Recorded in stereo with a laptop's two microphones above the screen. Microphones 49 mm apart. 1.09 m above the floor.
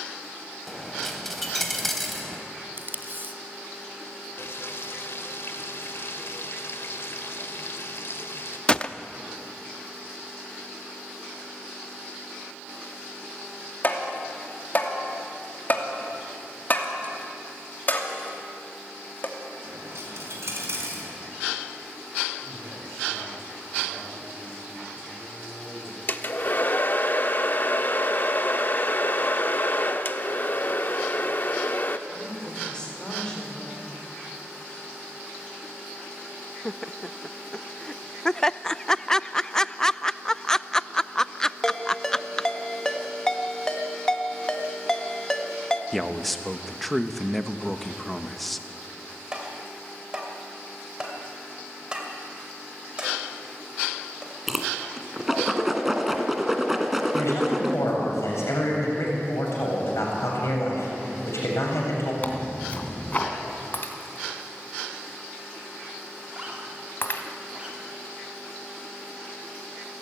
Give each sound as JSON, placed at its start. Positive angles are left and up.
{"t": 0.7, "sound": "a dropped coin", "side_deg": 0, "distance_m": 3.5}
{"t": 2.8, "sound": "tape being pulled", "side_deg": -45, "distance_m": 1.4}
{"t": 4.4, "sound": "frying", "side_deg": 60, "distance_m": 2.0}
{"t": 8.7, "sound": "a gunshot", "side_deg": 25, "distance_m": 0.6}
{"t": 13.8, "sound": "tapping", "side_deg": 35, "distance_m": 2.5}
{"t": 19.6, "sound": "a dropped coin", "side_deg": -65, "distance_m": 4.5}
{"t": 22.4, "sound": "a man speaking", "side_deg": -75, "distance_m": 8.0}
{"t": 26.1, "sound": "a hair dryer", "side_deg": 45, "distance_m": 0.8}
{"t": 32.1, "sound": "a woman speaking", "side_deg": 20, "distance_m": 4.5}
{"t": 36.6, "sound": "laughter", "side_deg": 10, "distance_m": 0.5}
{"t": 41.6, "sound": "a ringtone", "side_deg": 15, "distance_m": 1.0}
{"t": 45.9, "sound": "a man speaking", "side_deg": 0, "distance_m": 0.9}
{"t": 49.3, "sound": "tapping", "side_deg": -15, "distance_m": 2.5}
{"t": 54.5, "sound": "a whoosh", "side_deg": -5, "distance_m": 2.5}
{"t": 57.1, "sound": "a man speaking", "side_deg": 80, "distance_m": 7.5}
{"t": 62.2, "sound": "tearing paper", "side_deg": 30, "distance_m": 3.0}
{"t": 63.7, "sound": "breaking glass", "side_deg": 50, "distance_m": 2.5}
{"t": 66.3, "sound": "a zipper", "side_deg": -20, "distance_m": 3.0}